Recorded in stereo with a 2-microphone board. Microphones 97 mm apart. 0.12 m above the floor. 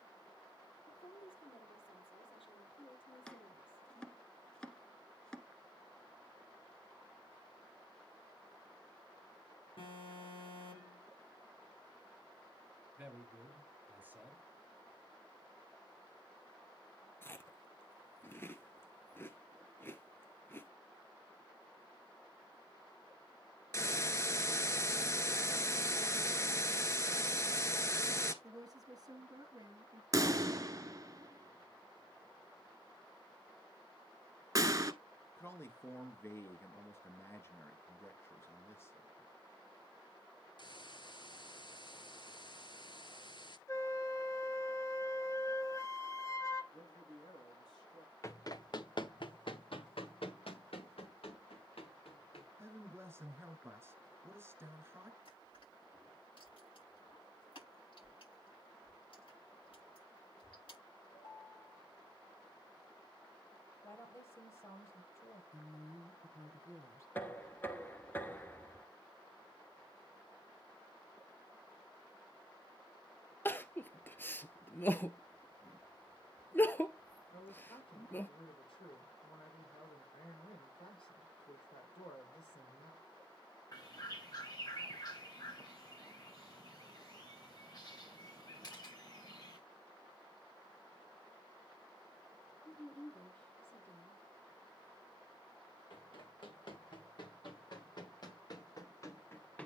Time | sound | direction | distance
0.9 | a woman speaking | 65° left (ahead or behind) | 3 m
3.3 | chopping | 10° left (ahead or behind) | 1.1 m
9.8 | an alarm | 65° left (ahead or behind) | 7 m
13.0 | a man speaking | 20° right (ahead or behind) | 2.5 m
17.2 | chewing | 25° left (ahead or behind) | 1.0 m
23.7 | a hiss | 30° left (ahead or behind) | 1.3 m
28.4 | a woman speaking | 40° right (ahead or behind) | 2 m
30.1 | a pop | 40° right (ahead or behind) | 0.9 m
35.4 | a man speaking | 25° left (ahead or behind) | 1.4 m
40.6 | a hiss | 55° left (ahead or behind) | 0.8 m
43.7 | a flute | 35° left (ahead or behind) | 1.7 m
46.7 | a man speaking | 45° left (ahead or behind) | 8 m
48.2 | running footsteps | 30° left (ahead or behind) | 1.0 m
52.6 | a man speaking | 25° right (ahead or behind) | 1.8 m
55.2 | crushing | 65° left (ahead or behind) | 8 m
61.1 | a ringtone | 60° left (ahead or behind) | 6.5 m
63.8 | a woman speaking | 30° left (ahead or behind) | 4 m
65.5 | a woman speaking | 30° left (ahead or behind) | 2 m
67.2 | knocking | 20° left (ahead or behind) | 1.0 m
73.5 | crying | 20° left (ahead or behind) | 0.6 m
77.3 | a man speaking | 65° left (ahead or behind) | 4.5 m
83.7 | a bird | 40° left (ahead or behind) | 2.5 m
88.6 | a camera shutter | 40° left (ahead or behind) | 3 m
92.7 | a woman speaking | 20° left (ahead or behind) | 3 m
95.9 | running footsteps | 60° left (ahead or behind) | 5 m